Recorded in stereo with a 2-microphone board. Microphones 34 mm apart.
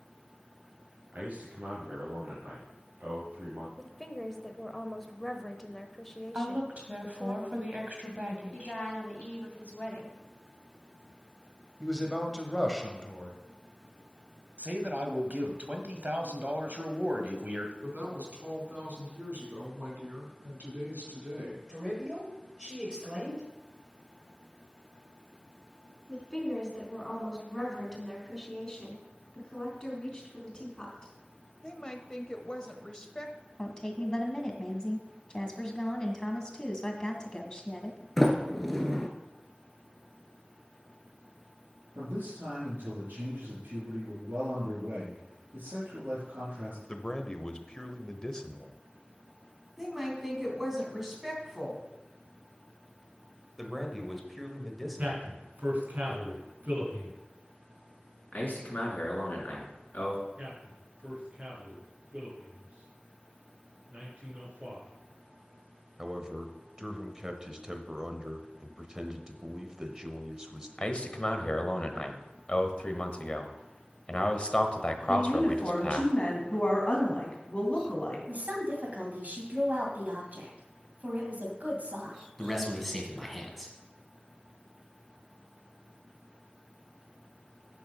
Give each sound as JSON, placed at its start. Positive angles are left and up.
{"t": 1.1, "sound": "a man speaking", "side_deg": -50, "distance_m": 4.5}
{"t": 3.8, "sound": "a woman speaking", "side_deg": 10, "distance_m": 0.9}
{"t": 6.3, "sound": "a woman speaking", "side_deg": -45, "distance_m": 2.0}
{"t": 8.5, "sound": "a woman speaking", "side_deg": 45, "distance_m": 2.5}
{"t": 11.8, "sound": "a man speaking", "side_deg": 20, "distance_m": 2.0}
{"t": 14.6, "sound": "a man speaking", "side_deg": -50, "distance_m": 1.5}
{"t": 17.8, "sound": "a woman speaking", "side_deg": -55, "distance_m": 3.5}
{"t": 21.7, "sound": "a man speaking", "side_deg": -30, "distance_m": 6.0}
{"t": 26.1, "sound": "a woman speaking", "side_deg": 25, "distance_m": 3.5}
{"t": 31.6, "sound": "a woman speaking", "side_deg": 25, "distance_m": 1.2}
{"t": 33.6, "sound": "a woman speaking", "side_deg": 25, "distance_m": 1.7}
{"t": 38.2, "sound": "a sliding door", "side_deg": 5, "distance_m": 1.5}
{"t": 42.0, "sound": "a man speaking", "side_deg": -75, "distance_m": 5.0}
{"t": 46.9, "sound": "a man speaking", "side_deg": 20, "distance_m": 0.9}
{"t": 49.8, "sound": "a woman speaking", "side_deg": -10, "distance_m": 3.0}
{"t": 53.6, "sound": "a man speaking", "side_deg": 0, "distance_m": 1.5}
{"t": 55.0, "sound": "a man speaking", "side_deg": -55, "distance_m": 3.5}
{"t": 58.3, "sound": "a man speaking", "side_deg": 60, "distance_m": 3.5}
{"t": 60.4, "sound": "a man speaking", "side_deg": -40, "distance_m": 5.0}
{"t": 66.0, "sound": "a man speaking", "side_deg": -25, "distance_m": 1.0}
{"t": 70.8, "sound": "a man speaking", "side_deg": 35, "distance_m": 1.2}
{"t": 75.1, "sound": "a woman speaking", "side_deg": 40, "distance_m": 3.0}
{"t": 78.3, "sound": "a woman speaking", "side_deg": -55, "distance_m": 2.0}
{"t": 82.4, "sound": "a man speaking", "side_deg": 5, "distance_m": 2.0}